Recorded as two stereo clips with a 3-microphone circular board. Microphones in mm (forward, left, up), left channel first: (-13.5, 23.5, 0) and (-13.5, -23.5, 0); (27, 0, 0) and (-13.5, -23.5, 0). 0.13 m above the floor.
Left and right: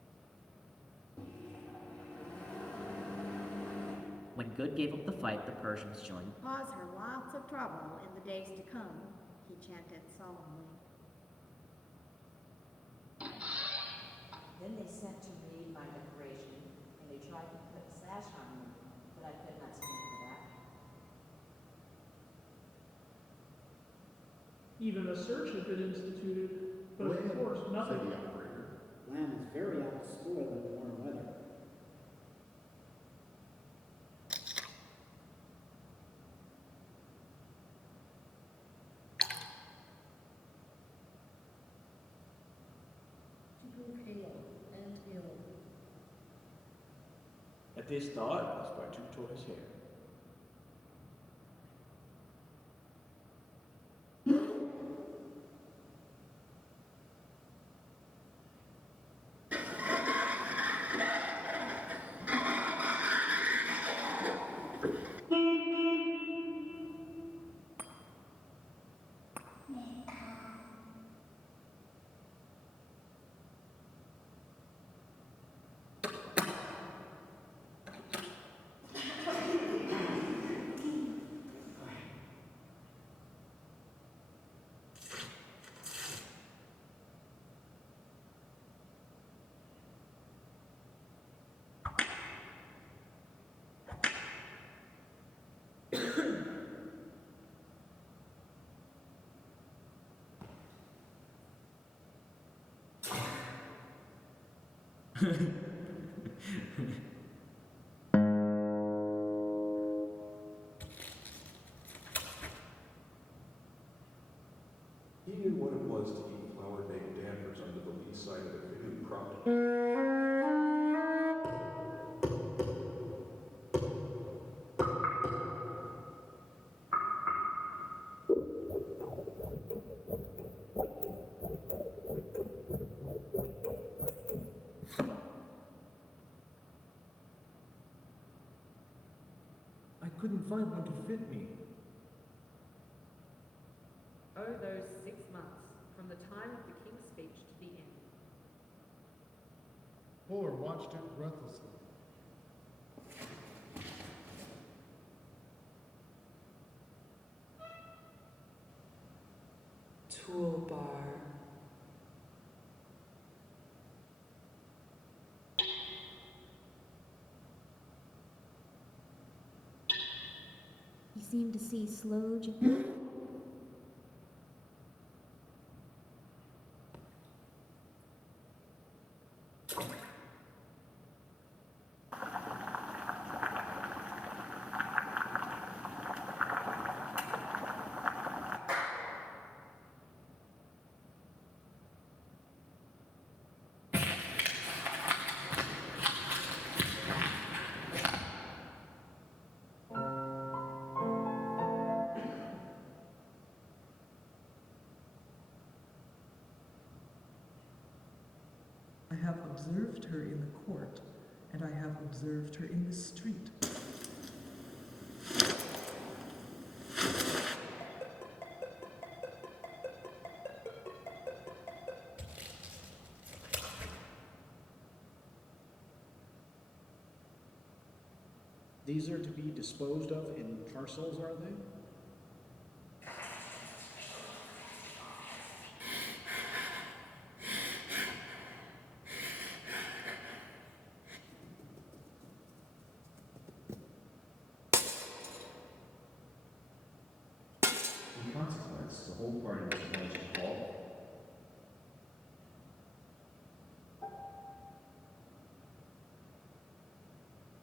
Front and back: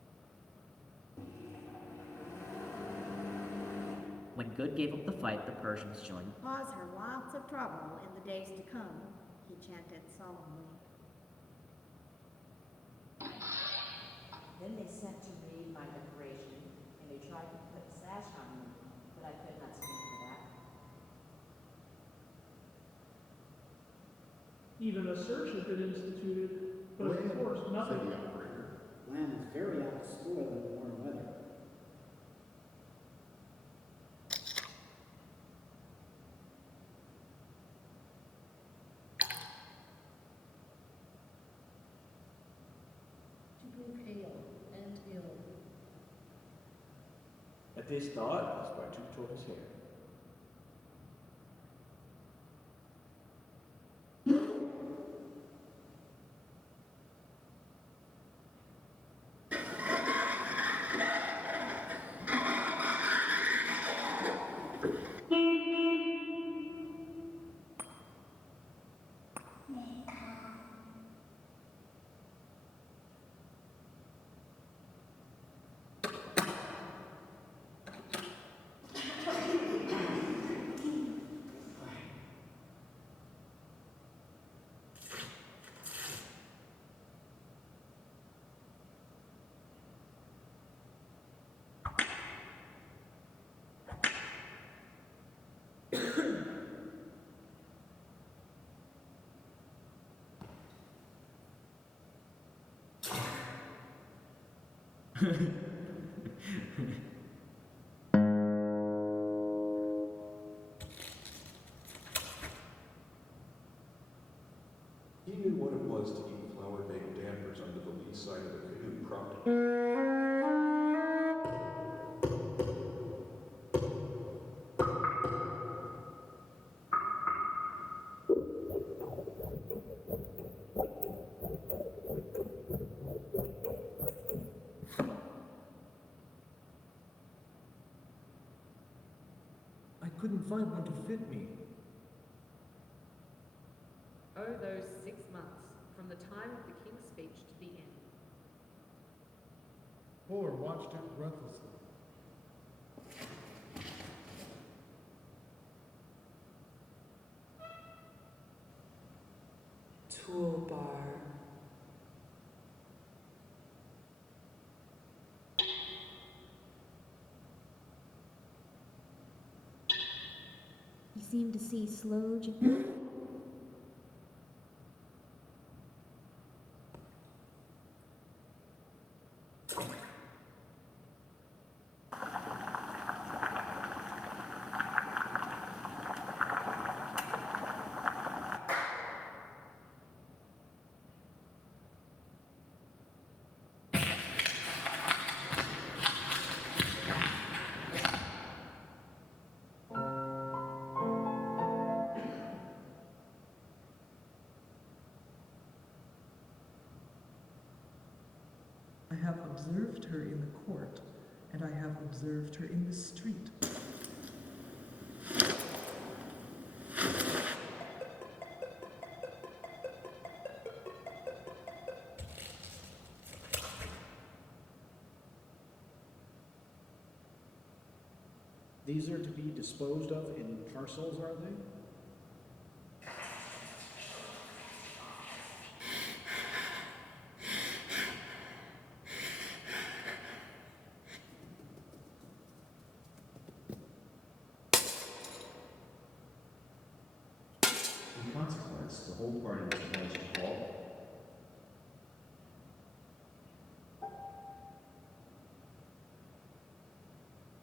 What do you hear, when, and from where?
1.2 s a microwave: 25° left, 3.5 m
4.3 s a man speaking: 125° right, 1.1 m
6.4 s a woman speaking: 45° left, 1.4 m
13.2 s a squeak: 150° right, 2.0 m
14.6 s a woman speaking: straight ahead, 6 m
19.8 s a clink: 15° left, 4.5 m
24.8 s a woman speaking: 5° right, 2.5 m
27.0 s a man speaking: 90° right, 1.7 m
29.1 s a man speaking: 105° right, 2.5 m
34.3 s tape being pulled: 35° right, 0.6 m
39.2 s a splash: 165° left, 0.9 m
43.6 s a woman speaking: 70° left, 2.5 m
47.8 s a man speaking: straight ahead, 3 m
54.3 s a whoosh: 75° left, 0.8 m
59.5 s a sliding door: 120° right, 0.6 m
65.3 s a car horn: 85° right, 2.5 m
67.8 s a chime: 125° right, 1.1 m
69.5 s a child speaking: 20° left, 5 m
76.0 s a door slam: 35° right, 1.5 m
78.8 s throat clearing: 45° right, 6 m
85.0 s tearing paper: 150° right, 1.5 m
91.8 s a crack: 40° left, 1.3 m
95.9 s a cough: 140° right, 1.6 m
100.4 s a splash: 60° right, 5 m
105.2 s laughter: 165° left, 1.5 m
108.1 s a guitar: 75° left, 0.7 m
110.8 s sawing: 55° left, 1.3 m
115.3 s a man speaking: 50° right, 5.5 m
119.5 s a flute: 110° right, 0.9 m
121.4 s a thud: 10° right, 4.5 m
124.8 s knocking: 10° right, 6 m
128.3 s scissors: 20° left, 1.1 m
134.8 s a thud: 5° right, 0.9 m
140.0 s a man speaking: 60° right, 2 m
144.3 s a woman speaking: 100° left, 1.4 m
150.3 s a man speaking: 150° right, 1.6 m
153.0 s scissors: 70° right, 3 m
157.6 s a violin: 5° left, 6.5 m
160.1 s a woman speaking: 125° right, 2.5 m
165.6 s hammering: 50° left, 3 m
171.2 s a woman speaking: 25° right, 1.0 m
172.6 s a whoosh: 130° right, 0.6 m
176.9 s a splash: 140° right, 1.5 m
182.1 s boiling: 90° right, 1.1 m
188.7 s a clap: 25° right, 5 m
193.9 s crumpling: 50° right, 2 m
199.9 s a piano: 65° left, 1.8 m
202.1 s a cough: 35° right, 5.5 m
209.1 s a woman speaking: 150° left, 1.3 m
213.6 s a whoosh: 170° right, 0.8 m
217.8 s a ringtone: 65° left, 4.5 m
222.2 s sawing: 125° right, 2.5 m
228.8 s a man speaking: 15° left, 1.6 m
233.0 s dripping: 65° left, 2.5 m
235.8 s breathing: 90° right, 1.2 m
241.3 s footsteps: 60° right, 4 m; by 243.9 s 100° right, 0.9 m
244.7 s breaking glass: 70° right, 1.5 m
248.2 s a man speaking: 40° right, 3 m
249.7 s tapping: 65° right, 1.1 m
254.0 s a piano: 40° left, 4 m